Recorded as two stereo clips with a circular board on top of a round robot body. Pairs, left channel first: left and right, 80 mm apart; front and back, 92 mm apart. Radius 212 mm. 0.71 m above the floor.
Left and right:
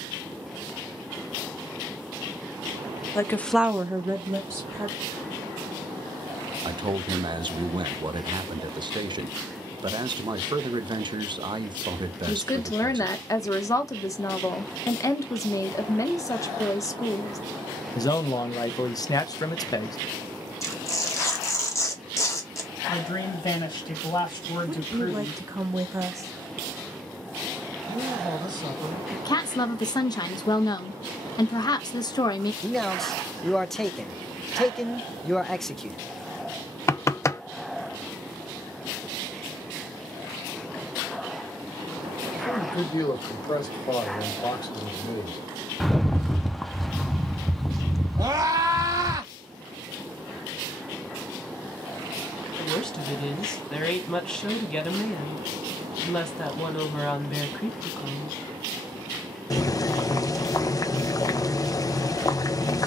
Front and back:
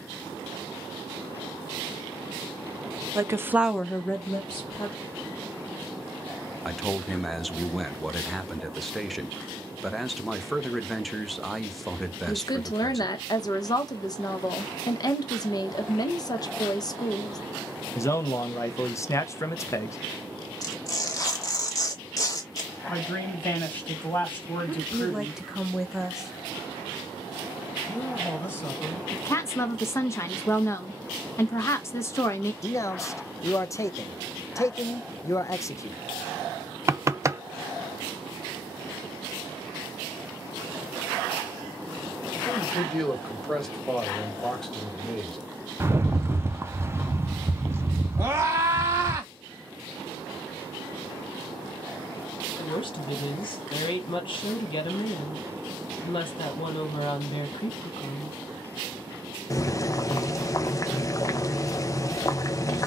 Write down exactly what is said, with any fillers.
Like a flower, her red lips parted. I told him as we went what had happened at the station, but as to my further adventures, I thought it best. It was good to learn that, as a result of this novel, an end was made of many such boys' schools. His own long rifle he snatched from its pegs. Our dream vanished at the last words of Prudence. You'd like to come with us. We'll hold a supper. Cat's love of the sunshine is well known, and perhaps this story may... Denounce, you are taken. Taken, you are executed. A good deal of compressed fodder in boxes of meat. Ah! The worst of it is, there ain't much show to get 'em in. Unless that one over on Bear Creek will come.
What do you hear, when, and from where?
3.1 s a woman speaking: 130° left, 0.8 m; by 5.0 s 65° right, 1.7 m
6.7 s a man speaking: 90° right, 0.6 m
12.3 s a woman speaking: 45° left, 1.0 m
17.9 s a man speaking: 55° left, 0.7 m
20.6 s tearing paper: 45° left, 1.1 m
22.9 s a man speaking: 65° left, 1.5 m
24.7 s a woman speaking: 100° right, 0.9 m
27.9 s a woman speaking: 70° right, 2 m
29.2 s a woman speaking: 60° left, 0.9 m
32.6 s a man speaking: 10° left, 0.6 m
36.9 s knocking: 130° left, 0.6 m
42.3 s a man speaking: 85° left, 1.6 m
45.8 s a rattle: 175° left, 0.8 m
48.2 s a scream: 120° right, 1.7 m
52.6 s a woman speaking: 15° left, 1.3 m
59.5 s boiling: 50° left, 0.5 m